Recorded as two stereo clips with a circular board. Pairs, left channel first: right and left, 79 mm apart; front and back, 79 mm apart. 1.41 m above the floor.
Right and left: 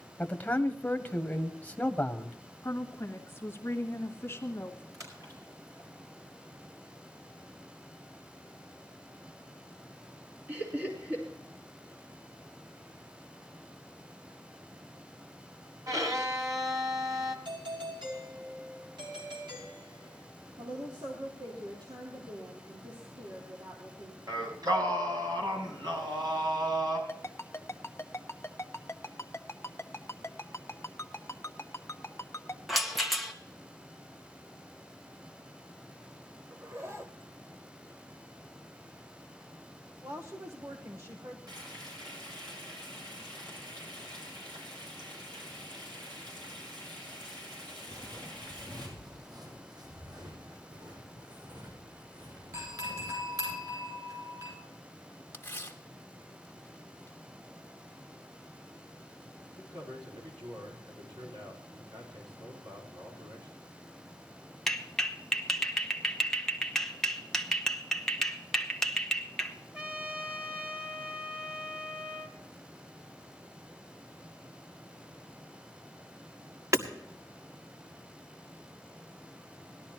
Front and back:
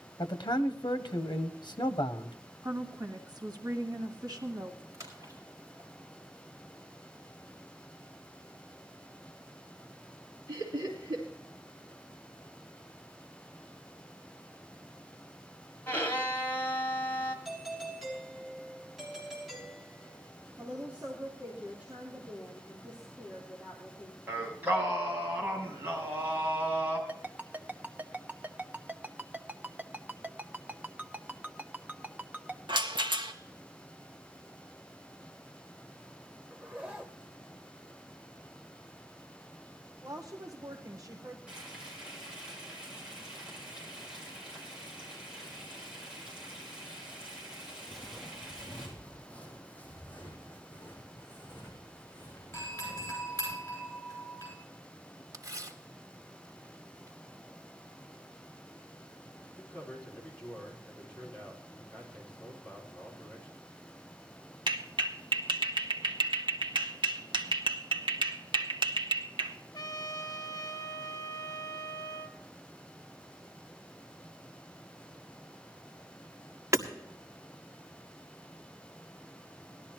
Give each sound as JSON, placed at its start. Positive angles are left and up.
{"t": 0.2, "sound": "a man speaking", "azimuth_deg": -20, "distance_m": 0.8}
{"t": 2.6, "sound": "a woman speaking", "azimuth_deg": -150, "distance_m": 1.5}
{"t": 4.9, "sound": "a splash", "azimuth_deg": 130, "distance_m": 5.0}
{"t": 10.5, "sound": "laughter", "azimuth_deg": 155, "distance_m": 2.5}
{"t": 15.9, "sound": "a violin", "azimuth_deg": 65, "distance_m": 2.5}
{"t": 17.4, "sound": "a doorbell", "azimuth_deg": 90, "distance_m": 5.5}
{"t": 20.6, "sound": "a woman speaking", "azimuth_deg": 110, "distance_m": 3.0}
{"t": 24.3, "sound": "singing", "azimuth_deg": 115, "distance_m": 4.0}
{"t": 27.1, "sound": "a ringtone", "azimuth_deg": -125, "distance_m": 0.8}
{"t": 32.7, "sound": "a rattle", "azimuth_deg": 180, "distance_m": 1.2}
{"t": 36.5, "sound": "a zipper", "azimuth_deg": 115, "distance_m": 1.5}
{"t": 40.0, "sound": "a woman speaking", "azimuth_deg": 140, "distance_m": 1.1}
{"t": 41.5, "sound": "frying", "azimuth_deg": 100, "distance_m": 6.5}
{"t": 47.9, "sound": "footsteps", "azimuth_deg": 90, "distance_m": 2.0}
{"t": 52.5, "sound": "a doorbell", "azimuth_deg": 60, "distance_m": 9.5}
{"t": 55.3, "sound": "tearing paper", "azimuth_deg": -150, "distance_m": 1.6}
{"t": 59.6, "sound": "a man speaking", "azimuth_deg": 75, "distance_m": 4.5}
{"t": 64.7, "sound": "a clap", "azimuth_deg": -175, "distance_m": 1.0}
{"t": 69.7, "sound": "a trumpet", "azimuth_deg": 30, "distance_m": 1.9}
{"t": 76.7, "sound": "hammering", "azimuth_deg": 135, "distance_m": 1.8}